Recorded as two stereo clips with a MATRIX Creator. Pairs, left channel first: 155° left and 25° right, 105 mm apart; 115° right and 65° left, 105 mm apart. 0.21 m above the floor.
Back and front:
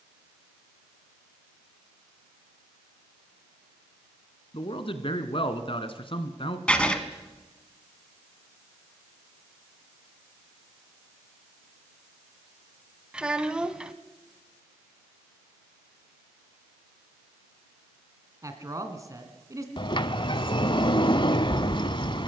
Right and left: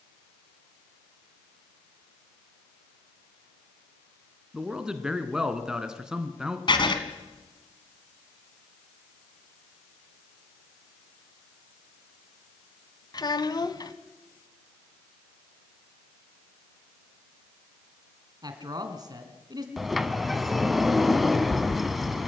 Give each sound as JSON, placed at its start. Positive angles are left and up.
{"t": 4.5, "sound": "a man speaking", "azimuth_deg": 150, "distance_m": 1.9}
{"t": 6.7, "sound": "writing", "azimuth_deg": -125, "distance_m": 1.8}
{"t": 13.1, "sound": "a child speaking", "azimuth_deg": -100, "distance_m": 1.2}
{"t": 18.4, "sound": "a man speaking", "azimuth_deg": 30, "distance_m": 2.5}
{"t": 19.8, "sound": "a sliding door", "azimuth_deg": 155, "distance_m": 0.7}